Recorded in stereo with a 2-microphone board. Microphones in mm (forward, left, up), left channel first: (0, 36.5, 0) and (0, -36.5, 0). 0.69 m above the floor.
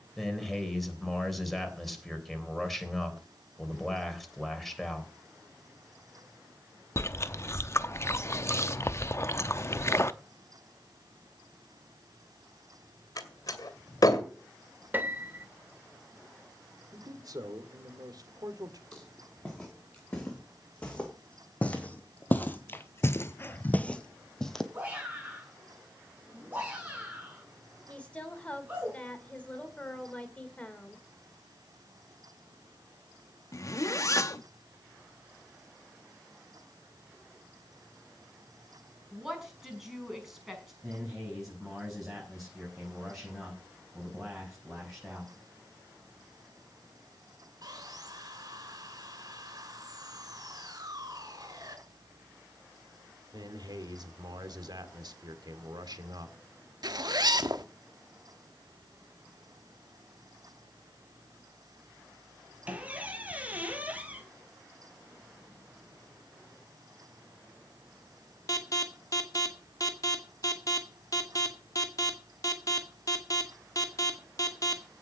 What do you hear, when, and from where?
0.2 s a man speaking: centre (ahead or behind), 3.5 m
7.0 s chewing: 40° left (ahead or behind), 0.7 m
13.2 s a door slam: 55° left (ahead or behind), 2 m
14.9 s a piano: 25° right (ahead or behind), 0.8 m
16.9 s a man speaking: 60° right (ahead or behind), 1.9 m
18.9 s footsteps: 10° left (ahead or behind), 5.5 m; by 24.6 s 5° left (ahead or behind), 1.8 m
24.7 s a shout: 25° right (ahead or behind), 6 m
27.9 s a woman speaking: 20° left (ahead or behind), 2.5 m
33.5 s a zipper: 45° left (ahead or behind), 0.8 m
39.1 s a woman speaking: 5° right (ahead or behind), 5.5 m
40.8 s a man speaking: 5° right (ahead or behind), 6 m
47.6 s sawing: 60° right (ahead or behind), 4 m
53.3 s a man speaking: 65° right (ahead or behind), 1.7 m
56.8 s a zipper: 65° right (ahead or behind), 0.8 m
62.7 s a squeak: 20° right (ahead or behind), 2 m
68.5 s an alarm: 45° left (ahead or behind), 2 m